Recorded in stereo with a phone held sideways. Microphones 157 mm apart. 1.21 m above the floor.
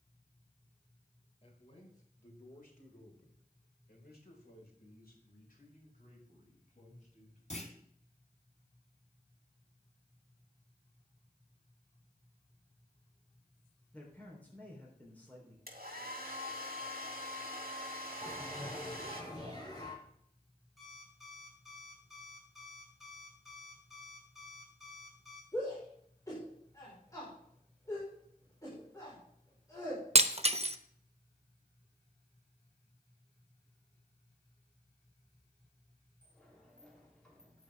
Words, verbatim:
At length the door stood open, and Mister Fudgeby's retreating drapery plunged into view. Their parents may have been slightly...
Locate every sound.
1.4 s a man speaking: 45° left (ahead or behind), 5 m; by 7.4 s 50° left (ahead or behind), 7.5 m
7.5 s a clunk: 45° left (ahead or behind), 2 m
13.9 s a man speaking: 10° left (ahead or behind), 3.5 m
15.7 s a hair dryer: 70° right (ahead or behind), 2.5 m
18.2 s a bell: 25° left (ahead or behind), 5.5 m
20.8 s an alarm clock: centre (ahead or behind), 4.5 m
25.5 s a shout: 20° left (ahead or behind), 4.5 m
30.1 s breaking glass: 40° right (ahead or behind), 0.9 m
36.2 s a sliding door: 5° left (ahead or behind), 3 m